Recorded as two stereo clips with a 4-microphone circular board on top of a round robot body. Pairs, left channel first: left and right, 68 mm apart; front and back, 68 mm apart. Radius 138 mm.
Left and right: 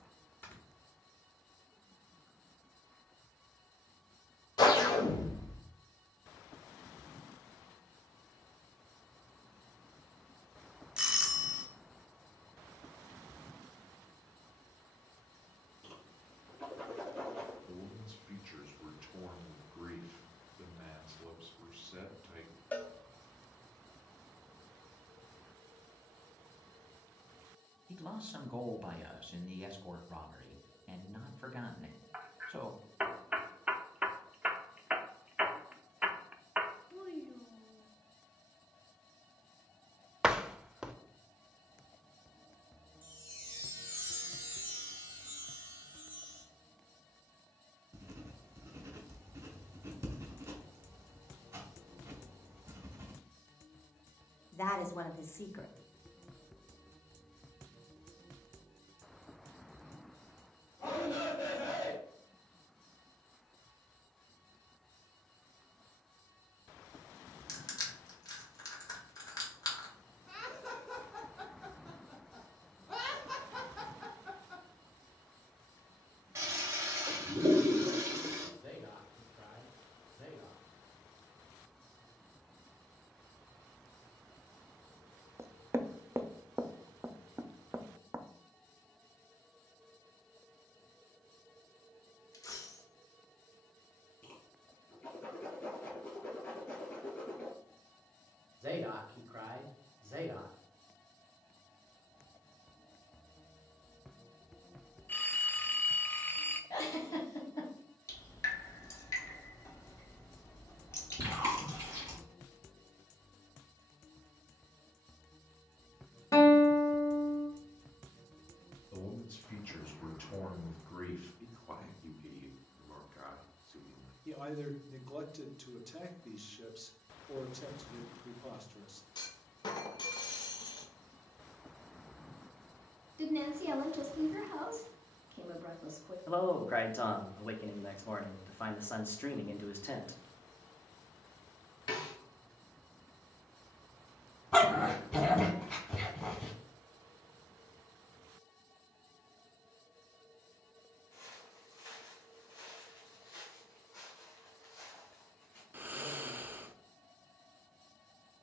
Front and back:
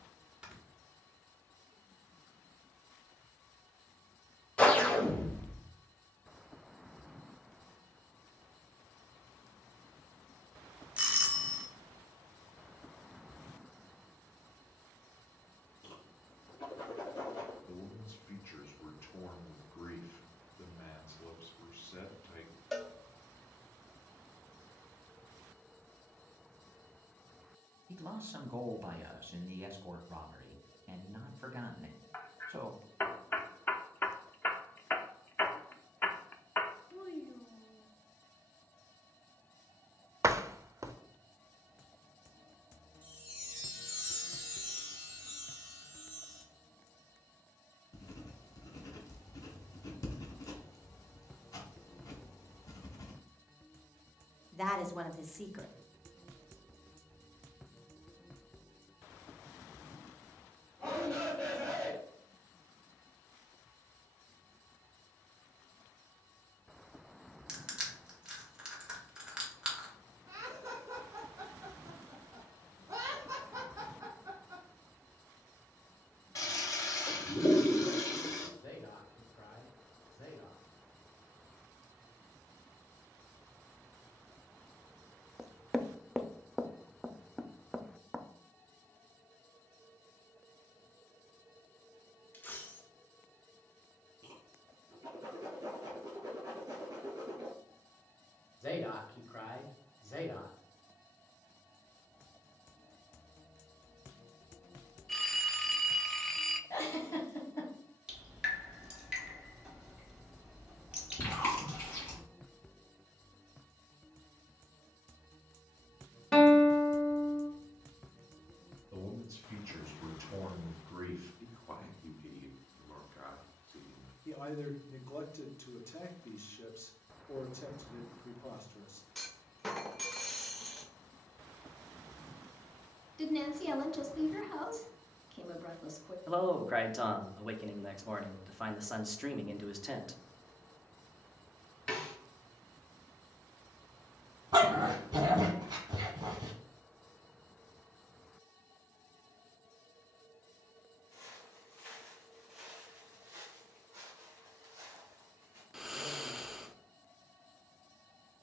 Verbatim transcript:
The woman's features were torn with grief. The man's lips were set tightly. He'd lost some gold by us in the escort robbery and not forgotten it. So... That is one of his secrets. They are, he cried. They are. Zadok, he cried. Zadok. The woman's features were torn with grief. Be quiet, you idiot, remarked Guy, soothingly. He either neglected to attack these ships or attempted it preposterous. Did Nancy Ellen just leave your house? Came a breathless quick. Hello, cried Tom, awakening the next morning to find the sun streaming into his tent.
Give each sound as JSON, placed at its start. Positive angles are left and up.
{"t": 0.4, "sound": "snoring", "azimuth_deg": 115, "distance_m": 1.5}
{"t": 4.6, "sound": "a whoosh", "azimuth_deg": 70, "distance_m": 0.6}
{"t": 11.0, "sound": "a doorbell", "azimuth_deg": -150, "distance_m": 1.5}
{"t": 15.8, "sound": "a whoosh", "azimuth_deg": 5, "distance_m": 2.0}
{"t": 17.7, "sound": "a man speaking", "azimuth_deg": -20, "distance_m": 1.0}
{"t": 22.7, "sound": "a cowbell", "azimuth_deg": 85, "distance_m": 0.7}
{"t": 27.9, "sound": "a man speaking", "azimuth_deg": -160, "distance_m": 0.9}
{"t": 32.1, "sound": "hammering", "azimuth_deg": -30, "distance_m": 0.8}
{"t": 36.9, "sound": "a child speaking", "azimuth_deg": 20, "distance_m": 0.9}
{"t": 40.2, "sound": "a door slam", "azimuth_deg": -165, "distance_m": 0.5}
{"t": 43.0, "sound": "a chime", "azimuth_deg": -40, "distance_m": 1.8}
{"t": 47.9, "sound": "writing", "azimuth_deg": -35, "distance_m": 0.6}
{"t": 54.5, "sound": "a woman speaking", "azimuth_deg": 95, "distance_m": 0.8}
{"t": 60.8, "sound": "a shout", "azimuth_deg": 80, "distance_m": 2.5}
{"t": 67.5, "sound": "crushing", "azimuth_deg": 105, "distance_m": 1.5}
{"t": 70.3, "sound": "laughter", "azimuth_deg": 165, "distance_m": 1.3}
{"t": 76.3, "sound": "a toilet flushing", "azimuth_deg": -40, "distance_m": 1.0}
{"t": 78.6, "sound": "a man speaking", "azimuth_deg": 10, "distance_m": 2.5}
{"t": 85.4, "sound": "knocking", "azimuth_deg": -95, "distance_m": 0.6}
{"t": 92.3, "sound": "a dropped coin", "azimuth_deg": 60, "distance_m": 0.8}
{"t": 94.2, "sound": "a whoosh", "azimuth_deg": 145, "distance_m": 2.0}
{"t": 98.6, "sound": "a man speaking", "azimuth_deg": -40, "distance_m": 1.6}
{"t": 105.1, "sound": "a phone ringing", "azimuth_deg": 80, "distance_m": 0.6}
{"t": 106.7, "sound": "a giggle", "azimuth_deg": 50, "distance_m": 1.0}
{"t": 108.1, "sound": "dripping", "azimuth_deg": 105, "distance_m": 1.7}
{"t": 111.2, "sound": "chewing", "azimuth_deg": -50, "distance_m": 2.5}
{"t": 116.3, "sound": "a guitar", "azimuth_deg": 80, "distance_m": 1.1}
{"t": 118.9, "sound": "a man speaking", "azimuth_deg": 150, "distance_m": 2.5}
{"t": 121.4, "sound": "a man speaking", "azimuth_deg": 20, "distance_m": 1.3}
{"t": 124.2, "sound": "a man speaking", "azimuth_deg": 0, "distance_m": 1.0}
{"t": 129.2, "sound": "a clunk", "azimuth_deg": 90, "distance_m": 0.5}
{"t": 133.2, "sound": "a woman speaking", "azimuth_deg": -80, "distance_m": 1.3}
{"t": 136.3, "sound": "a man speaking", "azimuth_deg": 95, "distance_m": 0.9}
{"t": 141.9, "sound": "a snare drum", "azimuth_deg": 80, "distance_m": 0.9}
{"t": 144.5, "sound": "a dog barking", "azimuth_deg": 165, "distance_m": 1.1}
{"t": 151.1, "sound": "footsteps", "azimuth_deg": 35, "distance_m": 0.9}
{"t": 155.7, "sound": "snoring", "azimuth_deg": -100, "distance_m": 0.6}